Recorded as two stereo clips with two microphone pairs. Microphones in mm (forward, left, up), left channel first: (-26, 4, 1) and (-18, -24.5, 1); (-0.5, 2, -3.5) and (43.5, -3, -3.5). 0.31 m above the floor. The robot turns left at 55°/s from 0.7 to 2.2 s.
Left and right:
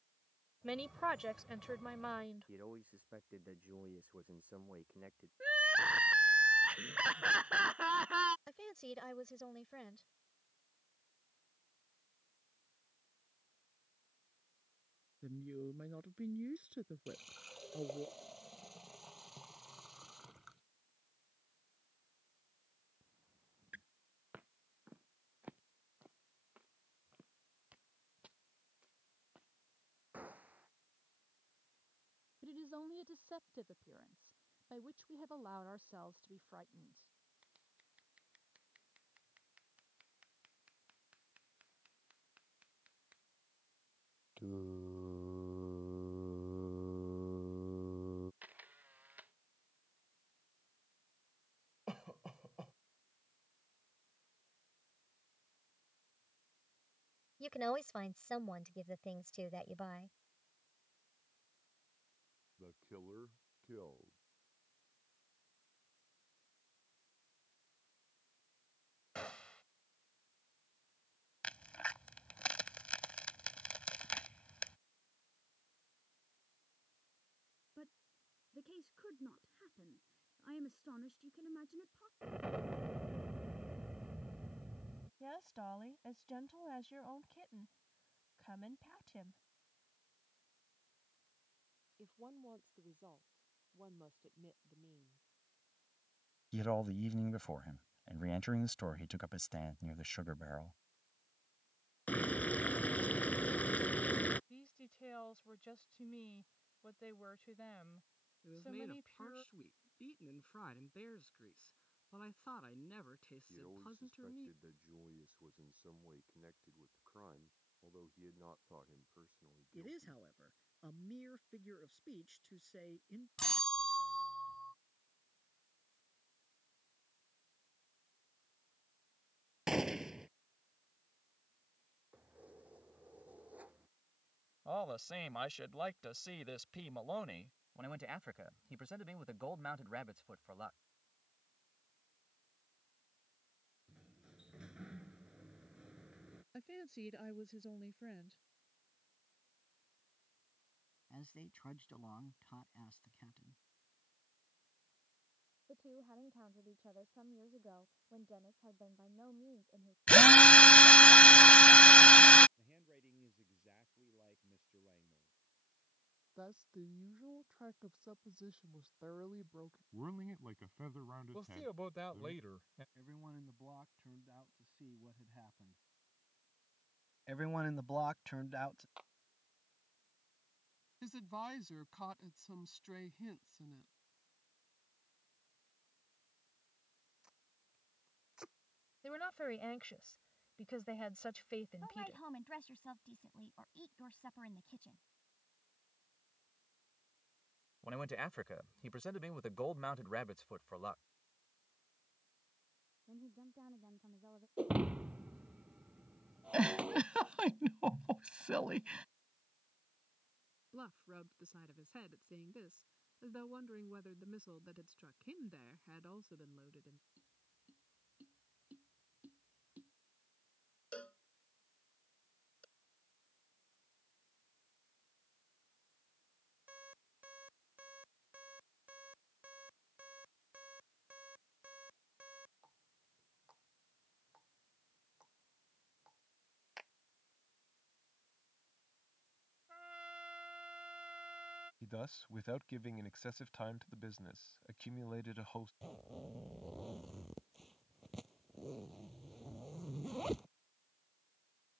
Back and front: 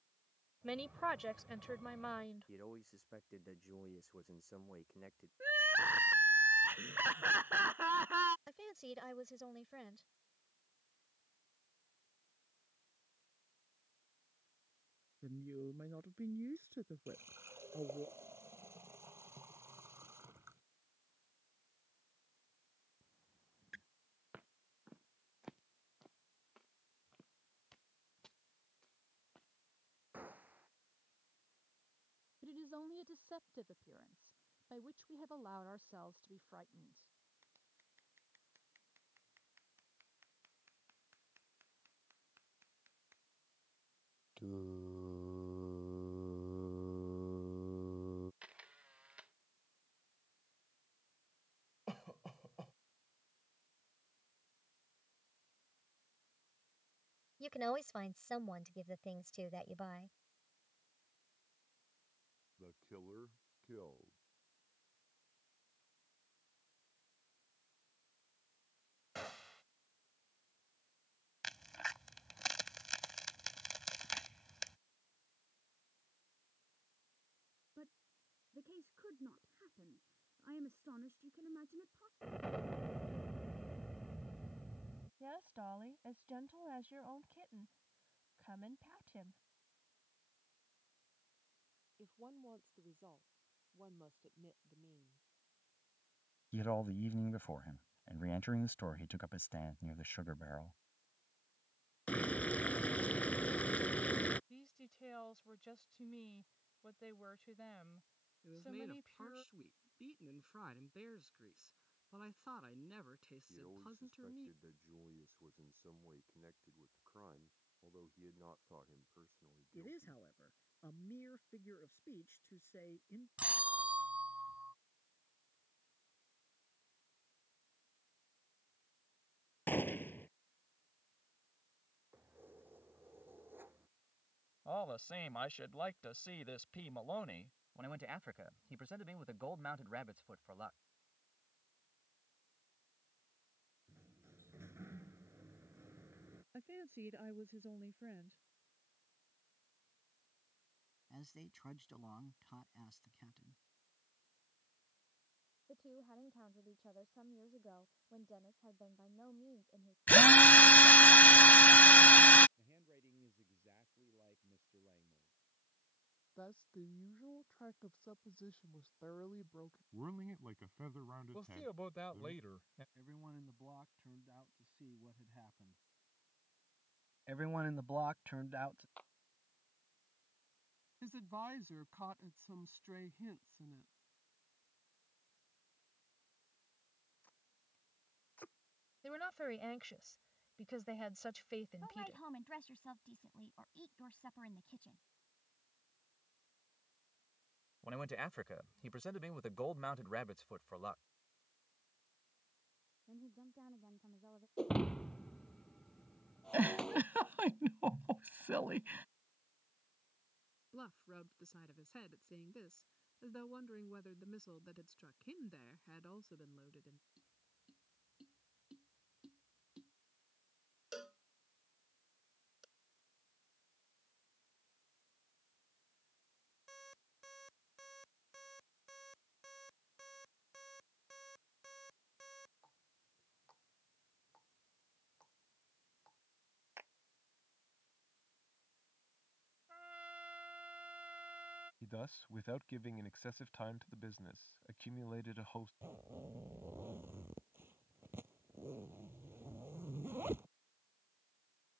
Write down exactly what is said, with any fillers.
Many projects entered my mind. He had always suspected that Julius was in some way connected. I fancied I was his only friend. The mule may not have been used to the whip. Or what? But it is only a deceptive appearance, by which we have allowed ourselves to be frightened. You can always find someone to give the things to that you buy. The killer killed. But the case could not happen. I am astonished you can imagine it possible. Yes, Dolly, as gentle as your own kitten. Come and pat him. If one wants the result, one must admit the means. He had all the evening before him, and re-entering the store he took up his stand near the sugar barrel. These details were just to me what they were to them. It was so made many of pure... parched wheat, beaten and fried in bear's grease. But I thought I never tasted pleasanter meat. He always suspected that Julius was in some way connected with the crime, although he had not thought him personally guilty. It is, however, a mere figure of speech to say in... All the same, I should like to see this P. Maloney. When I went to Africa, he presented me with a gold-mounted rabbit's foot for luck. I fancied I was his only friend. As they trudged along, Tot asked the captain. The two had encountered each other some years ago, when Dennis had been by no means in his... The handwriting is exactly like Mister Langmore's. Thus, the usual track of supposition was thoroughly broken. Whirling it like a feather round his we'll head. We'll see about that then... later. Everyone in the block turned out to see what had happened. Everyone in the block turned out to... His advisor caught at some stray hints in it. They were not very anxious, because they had such faith in Go Peter. Go right home and dress yourself decently, or eat your supper in the kitchen. When I went to Africa, he presented me with a gold-mounted rabbit's foot for luck. Then he jumped down again from his elevator. I know, silly. Bluff rubbed the side of his head at seeing this, as though wondering whether the missile that had struck him there had also been loaded in. He thus, without giving an excessive time to the business, accumulated a host.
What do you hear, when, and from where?
0.6 s a woman speaking: 50° right; by 2.5 s 135° right
2.5 s a man speaking: 100° right
5.4 s crying: 35° right
8.5 s a woman speaking: 70° left
15.2 s a woman speaking: 30° right
17.1 s a running tap: 10° left
23.0 s a squeak: 90° right
24.3 s footsteps: 55° right; by 29.4 s 110° right
30.1 s a gunshot: 55° right
32.4 s a woman speaking: 55° right
37.4 s scissors: 35° right
44.4 s singing: 75° right
48.4 s a camera shutter: 70° right
51.9 s a cough: 85° right
57.4 s a woman speaking: 110° left
62.6 s a man speaking: 70° right
69.2 s a gunshot: 90° left
71.4 s a crack: 95° left
77.8 s a woman speaking: 10° left
82.2 s an explosion: 100° right
85.2 s a woman speaking: 30° left
92.0 s a woman speaking: 55° right
96.5 s a man speaking: straight behind
102.1 s boiling: 120° left
104.5 s a woman speaking: 100° left
108.4 s a man speaking: 70° left
113.5 s a man speaking: 40° right
119.7 s a man speaking: 160° right
123.4 s a bell: 50° left
129.7 s a gunshot: 140° right
132.1 s keys jangling: 45° right
134.7 s a man speaking: 150° right
137.8 s a man speaking: 40° right
143.9 s a sliding door: 10° right
146.5 s a woman speaking: 30° left
151.1 s a man speaking: 85° left
155.7 s a woman speaking: 95° right
160.1 s a drill: 135° left
162.6 s a man speaking: 10° right
166.4 s a woman speaking: 125° right
169.9 s a man speaking: 55° right
171.3 s a man speaking: 155° right
172.9 s a man speaking: 60° right
177.3 s a man speaking: 30° left
179.0 s a clap: 130° right
181.0 s a woman speaking: 5° left
187.2 s tape being pulled: 135° right
189.0 s a woman speaking: 90° left
191.8 s a woman speaking: 120° left
197.8 s a man speaking: 110° left
203.1 s a woman speaking: 75° right
204.6 s breaking glass: 110° right
206.5 s a giggle: 35° right
210.7 s a woman speaking: 110° right
217.2 s tapping: 75° right
220.9 s a cowbell: 75° left
226.7 s an alarm clock: 95° right
232.6 s a running tap: 120° right
236.8 s a clap: 20° left
239.7 s a trumpet: 45° right
241.8 s a man speaking: 140° left
245.8 s a zipper: 25° left